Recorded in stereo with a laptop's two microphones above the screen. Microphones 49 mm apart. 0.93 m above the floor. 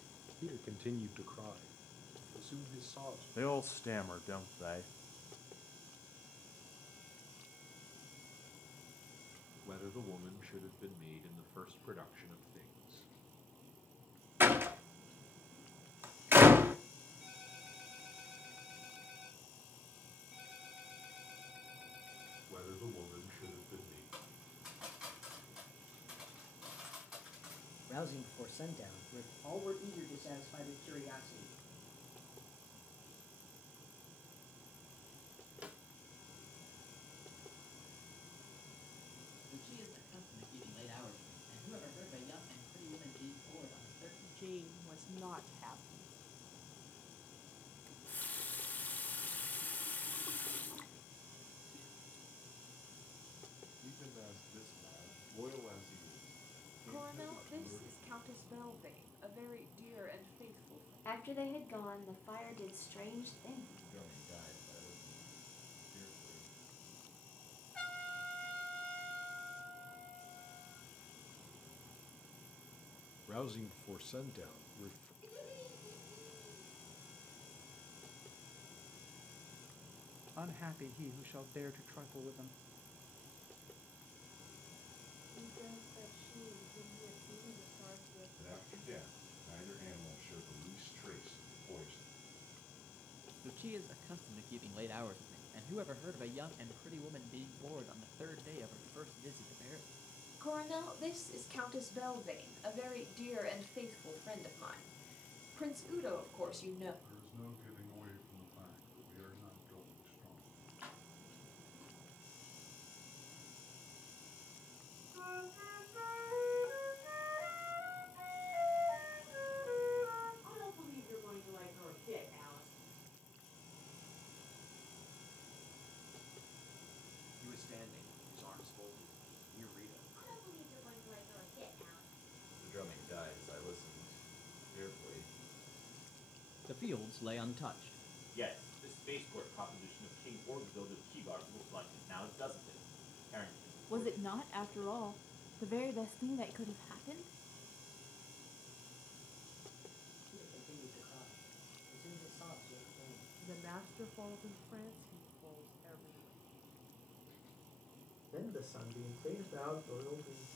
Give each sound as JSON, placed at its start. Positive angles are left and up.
{"t": 0.4, "sound": "a man speaking", "side_deg": -35, "distance_m": 0.5}
{"t": 3.4, "sound": "a man speaking", "side_deg": 60, "distance_m": 0.6}
{"t": 9.7, "sound": "a man speaking", "side_deg": -25, "distance_m": 1.1}
{"t": 14.4, "sound": "a door slam", "side_deg": -50, "distance_m": 0.9}
{"t": 17.2, "sound": "a ringtone", "side_deg": -5, "distance_m": 4.0}
{"t": 22.5, "sound": "a man speaking", "side_deg": -35, "distance_m": 2.5}
{"t": 24.1, "sound": "a dropped coin", "side_deg": -10, "distance_m": 4.0}
{"t": 27.9, "sound": "a man speaking", "side_deg": 65, "distance_m": 0.9}
{"t": 29.4, "sound": "a man speaking", "side_deg": 35, "distance_m": 1.3}
{"t": 35.6, "sound": "a snare drum", "side_deg": -25, "distance_m": 0.6}
{"t": 39.5, "sound": "a man speaking", "side_deg": 30, "distance_m": 5.5}
{"t": 44.2, "sound": "a woman speaking", "side_deg": -15, "distance_m": 0.6}
{"t": 47.9, "sound": "a running tap", "side_deg": 35, "distance_m": 0.7}
{"t": 53.8, "sound": "a man speaking", "side_deg": -10, "distance_m": 3.0}
{"t": 56.9, "sound": "a woman speaking", "side_deg": -50, "distance_m": 1.7}
{"t": 61.0, "sound": "a woman speaking", "side_deg": 50, "distance_m": 2.0}
{"t": 63.8, "sound": "a man speaking", "side_deg": 20, "distance_m": 1.7}
{"t": 67.7, "sound": "a trumpet", "side_deg": 15, "distance_m": 4.0}
{"t": 73.3, "sound": "a man speaking", "side_deg": 15, "distance_m": 0.8}
{"t": 75.2, "sound": "laughter", "side_deg": 20, "distance_m": 5.0}
{"t": 80.4, "sound": "a man speaking", "side_deg": -40, "distance_m": 0.9}
{"t": 85.3, "sound": "a woman speaking", "side_deg": -20, "distance_m": 3.0}
{"t": 88.4, "sound": "a man speaking", "side_deg": -20, "distance_m": 4.5}
{"t": 93.4, "sound": "a man speaking", "side_deg": -40, "distance_m": 0.6}
{"t": 100.4, "sound": "a woman speaking", "side_deg": 0, "distance_m": 1.7}
{"t": 107.0, "sound": "a man speaking", "side_deg": -25, "distance_m": 4.0}
{"t": 110.8, "sound": "keys jangling", "side_deg": -35, "distance_m": 3.0}
{"t": 115.1, "sound": "a flute", "side_deg": -70, "distance_m": 2.0}
{"t": 120.4, "sound": "a woman speaking", "side_deg": -25, "distance_m": 3.5}
{"t": 127.4, "sound": "a man speaking", "side_deg": -15, "distance_m": 1.4}
{"t": 130.1, "sound": "a woman speaking", "side_deg": 15, "distance_m": 4.5}
{"t": 132.6, "sound": "a man speaking", "side_deg": 60, "distance_m": 3.0}
{"t": 136.7, "sound": "a man speaking", "side_deg": 15, "distance_m": 0.6}
{"t": 138.3, "sound": "a man speaking", "side_deg": 45, "distance_m": 3.0}
{"t": 143.9, "sound": "a woman speaking", "side_deg": 40, "distance_m": 0.9}
{"t": 150.3, "sound": "a man speaking", "side_deg": 60, "distance_m": 2.0}
{"t": 153.4, "sound": "a woman speaking", "side_deg": -35, "distance_m": 0.7}
{"t": 158.3, "sound": "a man speaking", "side_deg": -30, "distance_m": 3.0}